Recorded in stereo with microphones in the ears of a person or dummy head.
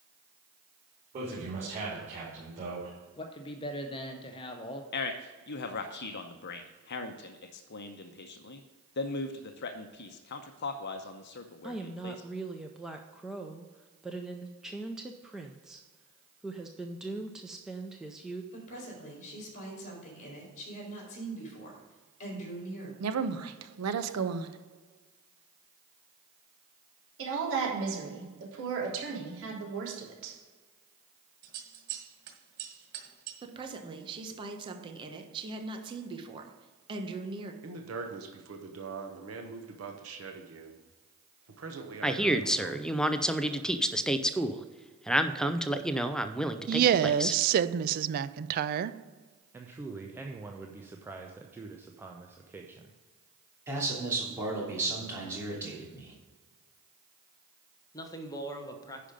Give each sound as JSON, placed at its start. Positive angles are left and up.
{"t": 1.1, "sound": "a man speaking", "side_deg": -35, "distance_m": 3.0}
{"t": 3.2, "sound": "a man speaking", "side_deg": 30, "distance_m": 0.7}
{"t": 4.9, "sound": "a man speaking", "side_deg": 60, "distance_m": 0.7}
{"t": 11.6, "sound": "a woman speaking", "side_deg": 5, "distance_m": 0.6}
{"t": 18.5, "sound": "a woman speaking", "side_deg": 40, "distance_m": 4.5}
{"t": 23.0, "sound": "a woman speaking", "side_deg": -80, "distance_m": 0.9}
{"t": 27.2, "sound": "a woman speaking", "side_deg": -80, "distance_m": 3.5}
{"t": 31.4, "sound": "scissors", "side_deg": -60, "distance_m": 2.0}
{"t": 33.4, "sound": "a woman speaking", "side_deg": -25, "distance_m": 1.3}
{"t": 37.6, "sound": "a man speaking", "side_deg": -65, "distance_m": 1.2}
{"t": 42.0, "sound": "a man speaking", "side_deg": 10, "distance_m": 0.5}
{"t": 46.7, "sound": "a woman speaking", "side_deg": -50, "distance_m": 0.5}
{"t": 49.5, "sound": "a man speaking", "side_deg": -10, "distance_m": 0.8}
{"t": 53.7, "sound": "a man speaking", "side_deg": -15, "distance_m": 3.0}
{"t": 57.9, "sound": "a man speaking", "side_deg": 20, "distance_m": 1.4}